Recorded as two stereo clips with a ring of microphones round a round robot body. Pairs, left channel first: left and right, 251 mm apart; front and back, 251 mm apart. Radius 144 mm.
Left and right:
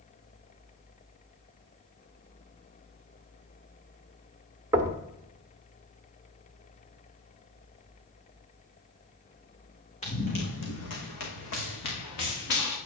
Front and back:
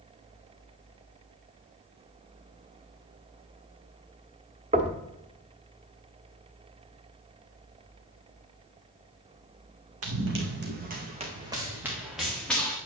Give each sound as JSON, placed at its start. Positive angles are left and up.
{"t": 4.7, "sound": "knocking", "azimuth_deg": -155, "distance_m": 1.2}
{"t": 10.0, "sound": "running footsteps", "azimuth_deg": 155, "distance_m": 2.5}